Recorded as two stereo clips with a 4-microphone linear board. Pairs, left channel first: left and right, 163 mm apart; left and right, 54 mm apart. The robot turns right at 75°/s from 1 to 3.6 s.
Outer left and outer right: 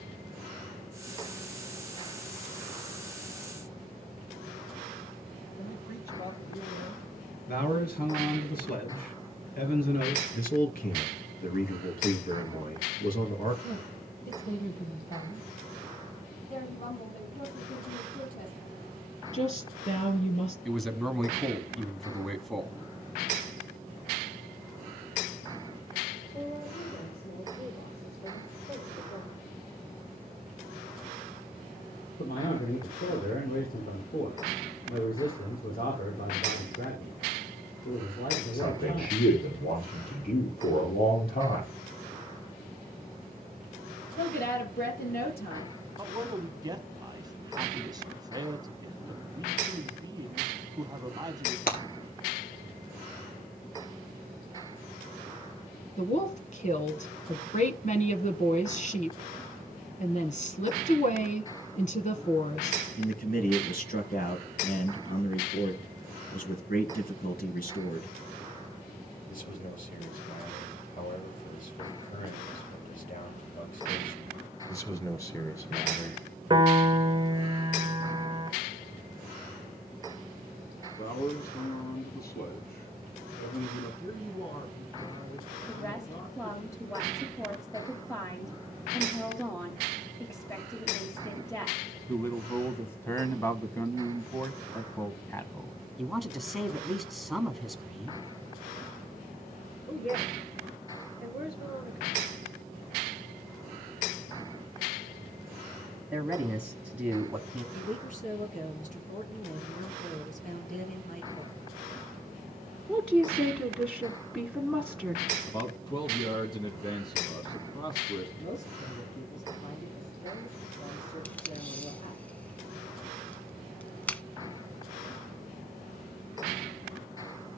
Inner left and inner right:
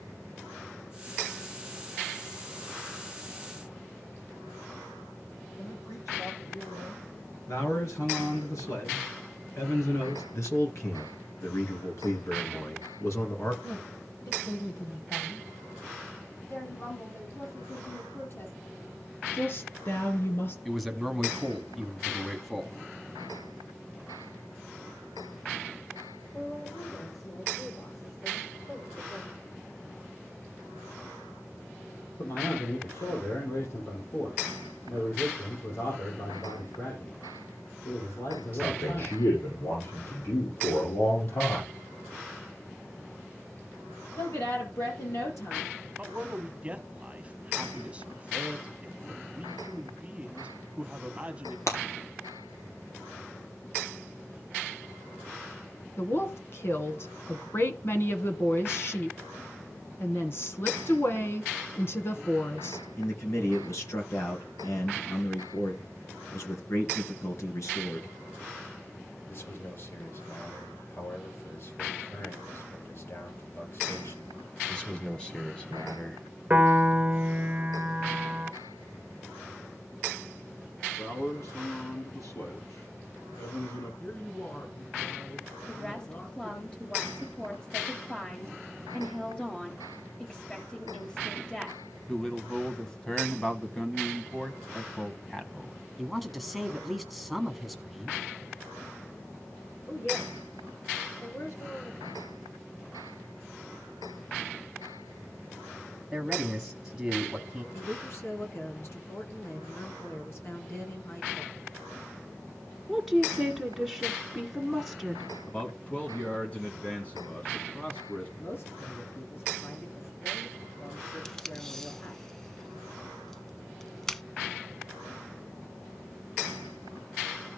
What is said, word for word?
Bowers hung on to the sled. Evans and Oates. This old camp, the reader will please bear in mind, was on the Ark Line. Just down you must... It was abnormally cold, even for the late fall. Put my arm beneath the shoulder and raised him from the floor. No resistance was offered by the body's gravity. He was as light as a something child. She had been wanting to do for a long time. He'll get out of breath in no time. But where do we get life and happiness and care together, we human beings who have imagined it? The wolf killed a great many of the boys' sheep and then slipped away into the forest. In the committee it was struck out and, on the report, was with great difficulty restored. This was no serious matter. However, for the swift current that swept us down to Buck Station. This was no serious matter. Bowers hung on to the sledge. Evans and up. Here you are, he cried. The rest clung to what supports they could find and held on, expecting instant death. Two little holes astern above the gunroom port are called cat holes. He wanted to save at least some of his grain. Oh, yes. And where's Veronica? Their readiness to do what came. A week or so ago, Mister Thornton Lynn, your employer, was found dead in Hyde Park. What do you say to a dish of beef and mustard? About twelve yards in advance of us, but prosperous. Most primitive peoples defined it as berries and plums served at ceremonial acts.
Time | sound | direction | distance
5.6 | a man speaking | 75° left (ahead or behind) | 5 m
7.5 | a man speaking | 65° left (ahead or behind) | 3.5 m
10.3 | a man speaking | 60° left (ahead or behind) | 2.5 m
13.6 | a woman speaking | 70° left (ahead or behind) | 5.5 m
16.5 | a woman speaking | 55° left (ahead or behind) | 5.5 m
19.3 | a woman speaking | 45° left (ahead or behind) | 5 m
20.6 | a man speaking | centre (ahead or behind) | 1.3 m
26.3 | a woman speaking | 75° left (ahead or behind) | 6.5 m
32.2 | a man speaking | 65° left (ahead or behind) | 5 m
38.5 | a man speaking | 70° left (ahead or behind) | 6.5 m
44.2 | a woman speaking | 75° left (ahead or behind) | 4.5 m
46.0 | a man speaking | 25° right (ahead or behind) | 1.1 m
51.7 | breaking glass | 65° left (ahead or behind) | 2.5 m
56.0 | a woman speaking | 50° left (ahead or behind) | 1.7 m
63.0 | a man speaking | 65° left (ahead or behind) | 3.5 m
69.3 | a man speaking | 55° left (ahead or behind) | 5 m
74.7 | a man speaking | 20° left (ahead or behind) | 3 m
76.5 | a piano | 30° right (ahead or behind) | 1.2 m
81.0 | a man speaking | 70° left (ahead or behind) | 4 m
84.0 | a man speaking | 30° left (ahead or behind) | 2.5 m
85.7 | a woman speaking | 15° left (ahead or behind) | 3.5 m
92.1 | a man speaking | 15° left (ahead or behind) | 1.0 m
96.0 | a woman speaking | centre (ahead or behind) | 1.3 m
99.9 | a woman speaking | 65° left (ahead or behind) | 4 m
106.1 | a man speaking | 10° right (ahead or behind) | 1.2 m
107.7 | a woman speaking | 50° left (ahead or behind) | 2 m
112.9 | a woman speaking | 5° left (ahead or behind) | 1.4 m
115.5 | a man speaking | 25° left (ahead or behind) | 1.7 m
118.4 | a man speaking | 45° left (ahead or behind) | 2.5 m
121.2 | tape being pulled | 10° left (ahead or behind) | 0.6 m